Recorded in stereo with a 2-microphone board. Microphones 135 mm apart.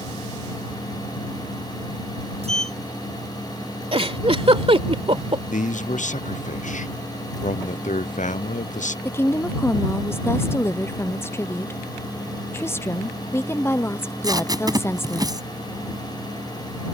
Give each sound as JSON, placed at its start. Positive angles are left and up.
{"t": 2.4, "sound": "a sliding door", "side_deg": -55}
{"t": 3.9, "sound": "a giggle", "side_deg": -50}
{"t": 5.5, "sound": "a man speaking", "side_deg": 80}
{"t": 9.1, "sound": "a woman speaking", "side_deg": 20}
{"t": 14.2, "sound": "tape being pulled", "side_deg": -30}